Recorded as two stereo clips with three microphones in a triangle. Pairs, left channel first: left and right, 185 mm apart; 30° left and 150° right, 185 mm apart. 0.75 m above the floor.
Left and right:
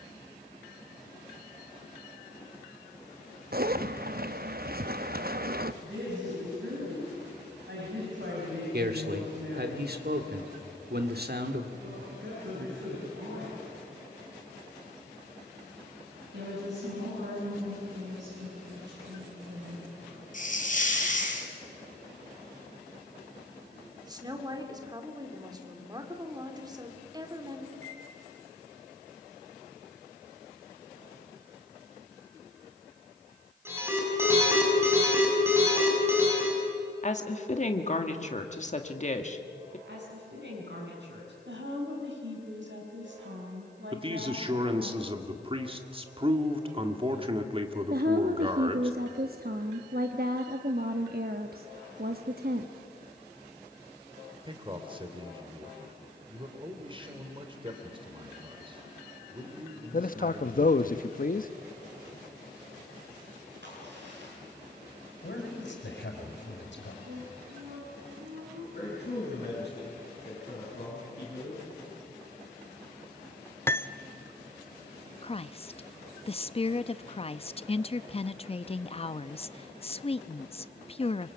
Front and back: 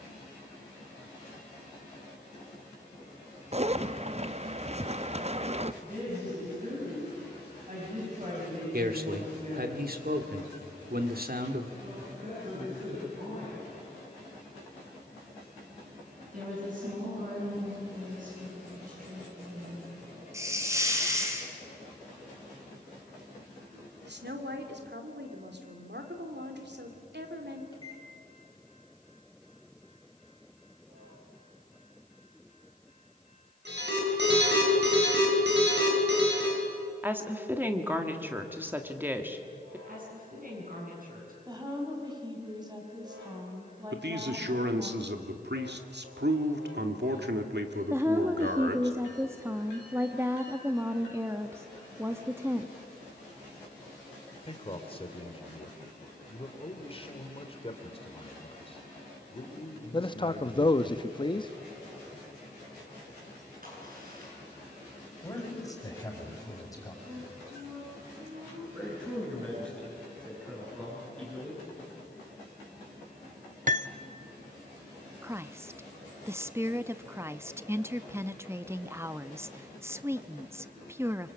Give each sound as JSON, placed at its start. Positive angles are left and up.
{"t": 3.5, "sound": "a zipper", "azimuth_deg": -100, "distance_m": 0.7}
{"t": 5.8, "sound": "a woman speaking", "azimuth_deg": -100, "distance_m": 6.5}
{"t": 8.7, "sound": "a man speaking", "azimuth_deg": -115, "distance_m": 2.0}
{"t": 11.8, "sound": "a man speaking", "azimuth_deg": -105, "distance_m": 9.0}
{"t": 16.3, "sound": "a woman speaking", "azimuth_deg": -105, "distance_m": 9.5}
{"t": 20.3, "sound": "a hiss", "azimuth_deg": 135, "distance_m": 3.5}
{"t": 24.1, "sound": "a woman speaking", "azimuth_deg": -160, "distance_m": 2.5}
{"t": 27.7, "sound": "a microwave", "azimuth_deg": -40, "distance_m": 4.5}
{"t": 33.6, "sound": "an alarm", "azimuth_deg": -170, "distance_m": 6.0}
{"t": 37.0, "sound": "a woman speaking", "azimuth_deg": 135, "distance_m": 1.7}
{"t": 39.9, "sound": "a woman speaking", "azimuth_deg": -110, "distance_m": 8.5}
{"t": 41.5, "sound": "a woman speaking", "azimuth_deg": -80, "distance_m": 5.0}
{"t": 43.9, "sound": "a man speaking", "azimuth_deg": -150, "distance_m": 1.9}
{"t": 47.9, "sound": "a woman speaking", "azimuth_deg": -75, "distance_m": 1.0}
{"t": 54.4, "sound": "a man speaking", "azimuth_deg": -30, "distance_m": 2.5}
{"t": 59.9, "sound": "a man speaking", "azimuth_deg": 85, "distance_m": 0.8}
{"t": 63.6, "sound": "a crack", "azimuth_deg": -110, "distance_m": 7.5}
{"t": 65.2, "sound": "a man speaking", "azimuth_deg": 100, "distance_m": 5.0}
{"t": 67.0, "sound": "a flute", "azimuth_deg": -95, "distance_m": 7.0}
{"t": 68.7, "sound": "a man speaking", "azimuth_deg": 145, "distance_m": 6.5}
{"t": 73.7, "sound": "cutlery clinking", "azimuth_deg": 170, "distance_m": 0.7}
{"t": 75.2, "sound": "a woman speaking", "azimuth_deg": 140, "distance_m": 0.6}